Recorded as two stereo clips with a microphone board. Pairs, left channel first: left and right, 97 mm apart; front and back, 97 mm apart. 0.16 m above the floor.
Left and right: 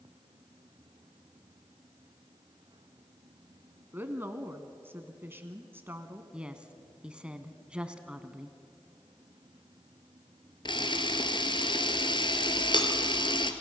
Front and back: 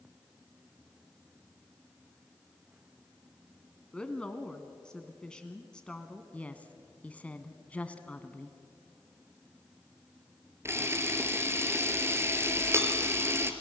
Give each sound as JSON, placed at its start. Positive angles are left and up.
{"t": 3.9, "sound": "a woman speaking", "azimuth_deg": -70, "distance_m": 1.1}
{"t": 6.3, "sound": "a woman speaking", "azimuth_deg": -35, "distance_m": 1.0}
{"t": 10.7, "sound": "a camera shutter", "azimuth_deg": 115, "distance_m": 1.3}